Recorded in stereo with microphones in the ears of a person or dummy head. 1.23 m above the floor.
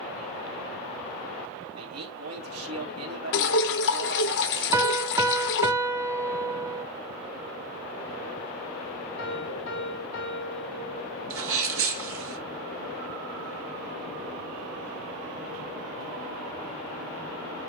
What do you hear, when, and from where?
1.7 s a man speaking: 80° right, 2.5 m
3.3 s dripping: 55° left (ahead or behind), 0.5 m
4.7 s a piano: 10° right (ahead or behind), 0.6 m
9.2 s a piano: 70° left (ahead or behind), 2.5 m
11.3 s a sneeze: 65° right (ahead or behind), 1.1 m